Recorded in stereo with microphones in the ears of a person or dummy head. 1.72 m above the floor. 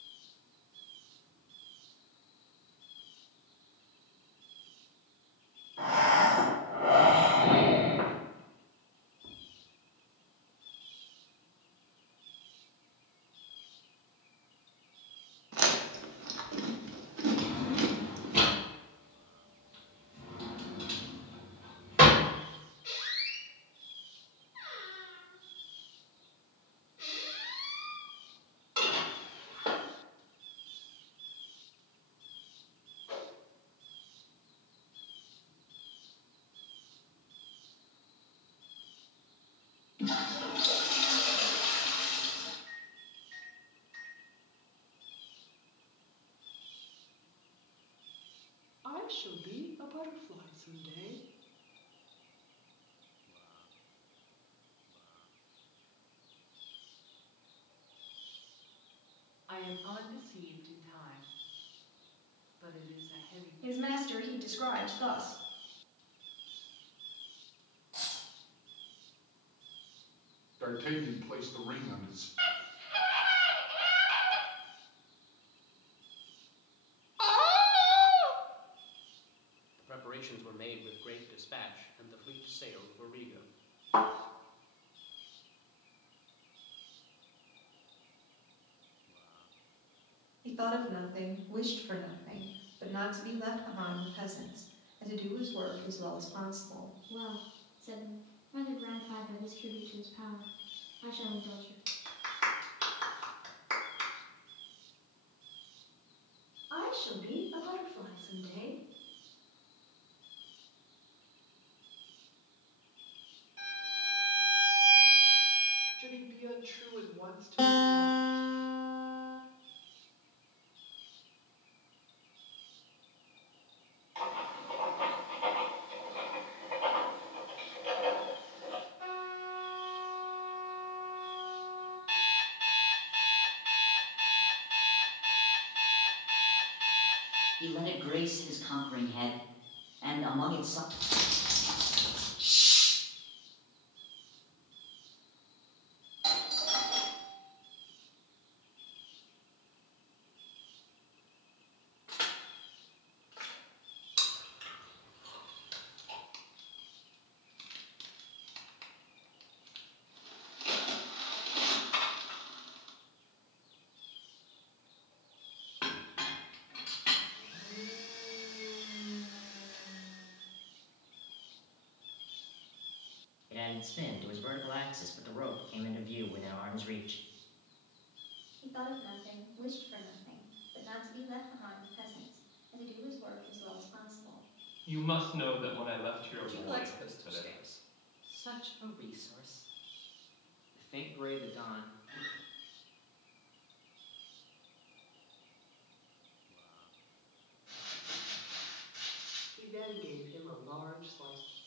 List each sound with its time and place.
5.8 s breathing: 60° right (ahead or behind), 1.9 m
9.2 s tapping: 50° right (ahead or behind), 0.9 m
15.5 s chewing: 70° right (ahead or behind), 0.5 m
17.4 s a drawer: 50° right (ahead or behind), 1.9 m
22.8 s a squeak: 40° left (ahead or behind), 0.9 m
28.8 s dishes clattering: 25° right (ahead or behind), 1.1 m
33.1 s a whoosh: 15° left (ahead or behind), 1.4 m
40.0 s a toilet flushing: 15° left (ahead or behind), 1.5 m
42.7 s a microwave: 65° right (ahead or behind), 1.6 m
48.8 s a woman speaking: 40° right (ahead or behind), 0.6 m
59.5 s a woman speaking: 50° right (ahead or behind), 1.4 m
63.6 s a woman speaking: 70° right (ahead or behind), 1.2 m
67.9 s a dropped coin: 45° right (ahead or behind), 1.5 m
70.6 s a man speaking: 70° right (ahead or behind), 1.4 m
72.4 s a scream: 85° right, 1.7 m
77.2 s a scream: 5° left (ahead or behind), 0.6 m
79.8 s a man speaking: 20° left (ahead or behind), 0.6 m
83.9 s a thud: 25° right (ahead or behind), 1.4 m
90.4 s a woman speaking: 60° right (ahead or behind), 1.9 m
97.1 s a woman speaking: 40° right (ahead or behind), 1.5 m
101.9 s a clap: 45° right (ahead or behind), 1.1 m
106.7 s a woman speaking: 75° right (ahead or behind), 1.8 m
113.6 s a violin: 50° right (ahead or behind), 1.8 m
116.0 s a woman speaking: 45° right (ahead or behind), 1.0 m
117.6 s a guitar: 15° left (ahead or behind), 1.0 m
124.2 s writing: 45° right (ahead or behind), 1.6 m
129.0 s a trumpet: 50° right (ahead or behind), 1.9 m
132.1 s an alarm clock: 50° right (ahead or behind), 1.8 m
137.6 s a man speaking: 15° right (ahead or behind), 0.9 m
140.9 s crumpling: 35° right (ahead or behind), 0.8 m
142.4 s a hiss: 5° right (ahead or behind), 0.6 m
146.2 s a doorbell: 25° right (ahead or behind), 0.9 m
152.1 s crushing: 15° right (ahead or behind), 0.6 m
154.2 s chewing: 70° right (ahead or behind), 1.2 m
155.7 s a crack: 30° right (ahead or behind), 0.7 m
161.9 s dishes clattering: 45° left (ahead or behind), 1.0 m
165.8 s a clink: 10° left (ahead or behind), 0.9 m
167.3 s a blender: 65° left (ahead or behind), 1.0 m
173.5 s a man speaking: 55° left (ahead or behind), 0.7 m
178.6 s a woman speaking: 60° right (ahead or behind), 1.8 m
184.9 s a woman speaking: 15° left (ahead or behind), 1.3 m
186.5 s a man speaking: 45° right (ahead or behind), 0.6 m
190.8 s a man speaking: 30° left (ahead or behind), 0.6 m
192.1 s a guitar: 50° right (ahead or behind), 1.9 m
197.7 s crumpling: 80° right, 1.6 m
199.6 s a woman speaking: 50° right (ahead or behind), 1.4 m